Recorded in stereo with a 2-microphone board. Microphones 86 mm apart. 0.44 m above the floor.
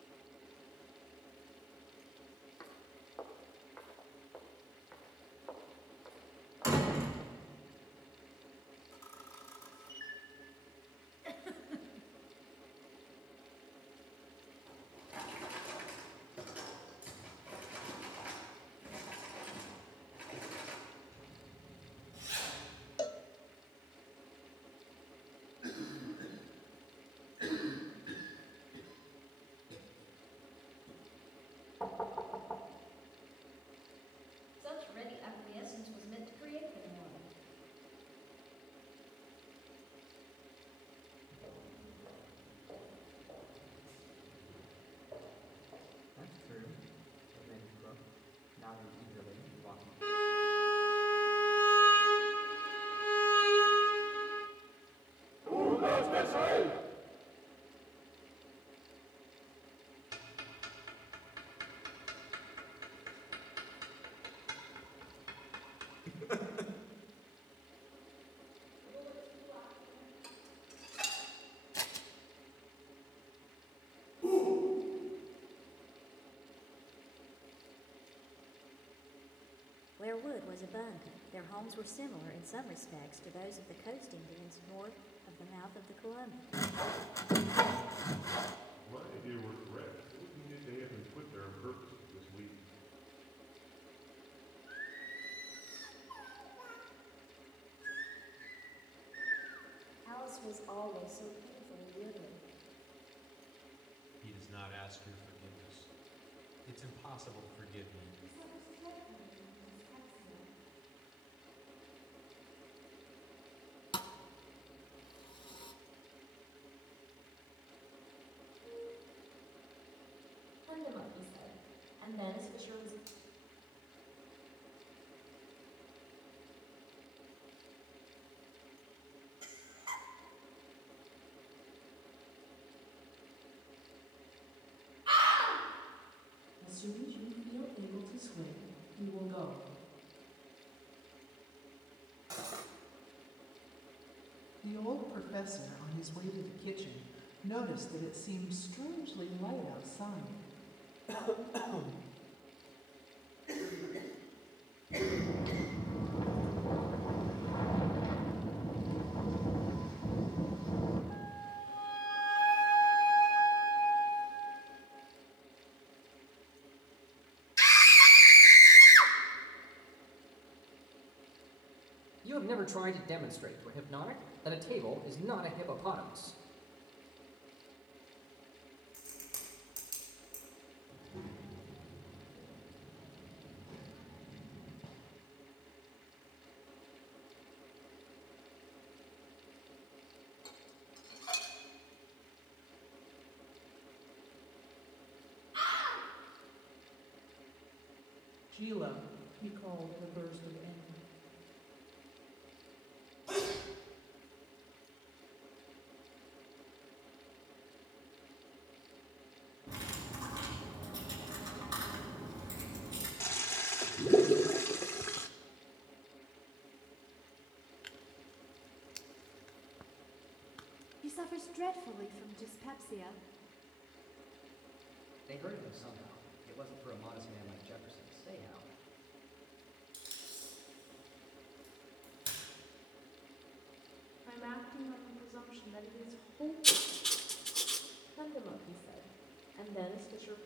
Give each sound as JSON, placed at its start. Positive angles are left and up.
{"t": 2.6, "sound": "footsteps", "side_deg": 30, "distance_m": 3.0}
{"t": 6.6, "sound": "a door slam", "side_deg": -40, "distance_m": 3.5}
{"t": 8.9, "sound": "a camera shutter", "side_deg": 35, "distance_m": 1.6}
{"t": 11.2, "sound": "a giggle", "side_deg": 5, "distance_m": 1.2}
{"t": 14.7, "sound": "a drawer", "side_deg": -20, "distance_m": 4.5}
{"t": 21.1, "sound": "a zipper", "side_deg": -45, "distance_m": 7.0}
{"t": 23.0, "sound": "a cowbell", "side_deg": 55, "distance_m": 0.6}
{"t": 25.6, "sound": "a cough", "side_deg": -70, "distance_m": 5.5}
{"t": 31.8, "sound": "knocking", "side_deg": 15, "distance_m": 1.4}
{"t": 34.6, "sound": "a woman speaking", "side_deg": -15, "distance_m": 4.5}
{"t": 41.3, "sound": "footsteps", "side_deg": -30, "distance_m": 4.5}
{"t": 46.2, "sound": "a man speaking", "side_deg": 0, "distance_m": 1.8}
{"t": 50.0, "sound": "a violin", "side_deg": 25, "distance_m": 0.9}
{"t": 55.5, "sound": "a shout", "side_deg": -20, "distance_m": 0.8}
{"t": 60.1, "sound": "ticking", "side_deg": -55, "distance_m": 2.0}
{"t": 66.1, "sound": "laughter", "side_deg": 30, "distance_m": 2.0}
{"t": 68.8, "sound": "a woman speaking", "side_deg": -80, "distance_m": 6.5}
{"t": 70.2, "sound": "dishes clattering", "side_deg": -5, "distance_m": 4.5}
{"t": 71.7, "sound": "scissors", "side_deg": 40, "distance_m": 1.0}
{"t": 74.2, "sound": "a shout", "side_deg": 20, "distance_m": 2.5}
{"t": 80.0, "sound": "a woman speaking", "side_deg": 30, "distance_m": 0.9}
{"t": 86.5, "sound": "sawing", "side_deg": 40, "distance_m": 0.7}
{"t": 88.8, "sound": "a man speaking", "side_deg": -10, "distance_m": 3.5}
{"t": 94.7, "sound": "singing", "side_deg": 20, "distance_m": 1.9}
{"t": 100.0, "sound": "a woman speaking", "side_deg": 45, "distance_m": 3.0}
{"t": 104.2, "sound": "a man speaking", "side_deg": 5, "distance_m": 3.0}
{"t": 108.2, "sound": "a woman speaking", "side_deg": -60, "distance_m": 4.0}
{"t": 113.9, "sound": "a thud", "side_deg": 75, "distance_m": 0.8}
{"t": 118.6, "sound": "a piano", "side_deg": -45, "distance_m": 6.5}
{"t": 120.7, "sound": "a woman speaking", "side_deg": -65, "distance_m": 4.0}
{"t": 123.1, "sound": "a finger snap", "side_deg": -40, "distance_m": 2.0}
{"t": 129.4, "sound": "breathing", "side_deg": -65, "distance_m": 0.9}
{"t": 135.1, "sound": "a scream", "side_deg": -75, "distance_m": 5.5}
{"t": 136.6, "sound": "a woman speaking", "side_deg": -70, "distance_m": 5.5}
{"t": 142.3, "sound": "cutlery clinking", "side_deg": -45, "distance_m": 1.3}
{"t": 144.6, "sound": "a woman speaking", "side_deg": 70, "distance_m": 2.5}
{"t": 151.1, "sound": "a cough", "side_deg": 25, "distance_m": 1.6}
{"t": 153.5, "sound": "a cough", "side_deg": -40, "distance_m": 6.0}
{"t": 154.9, "sound": "snoring", "side_deg": 70, "distance_m": 2.5}
{"t": 161.1, "sound": "a flute", "side_deg": 65, "distance_m": 1.6}
{"t": 167.6, "sound": "a scream", "side_deg": 40, "distance_m": 1.3}
{"t": 172.2, "sound": "a man speaking", "side_deg": -50, "distance_m": 1.4}
{"t": 178.9, "sound": "a crack", "side_deg": -60, "distance_m": 5.5}
{"t": 180.9, "sound": "a child speaking", "side_deg": -70, "distance_m": 8.0}
{"t": 184.8, "sound": "a gunshot", "side_deg": 75, "distance_m": 1.7}
{"t": 190.4, "sound": "dishes clattering", "side_deg": 65, "distance_m": 2.0}
{"t": 195.5, "sound": "a scream", "side_deg": -75, "distance_m": 3.5}
{"t": 198.5, "sound": "a woman speaking", "side_deg": -45, "distance_m": 2.0}
{"t": 203.3, "sound": "a sneeze", "side_deg": 5, "distance_m": 5.5}
{"t": 209.7, "sound": "cutlery clinking", "side_deg": -55, "distance_m": 3.5}
{"t": 213.2, "sound": "a toilet flushing", "side_deg": 30, "distance_m": 0.6}
{"t": 217.8, "sound": "tearing paper", "side_deg": 10, "distance_m": 0.6}
{"t": 221.0, "sound": "a woman speaking", "side_deg": 5, "distance_m": 0.8}
{"t": 225.3, "sound": "a man speaking", "side_deg": -15, "distance_m": 3.0}
{"t": 229.9, "sound": "tape being pulled", "side_deg": -80, "distance_m": 6.0}
{"t": 234.3, "sound": "a woman speaking", "side_deg": 5, "distance_m": 1.7}
{"t": 236.6, "sound": "writing", "side_deg": 5, "distance_m": 1.0}
{"t": 238.2, "sound": "a woman speaking", "side_deg": 45, "distance_m": 1.2}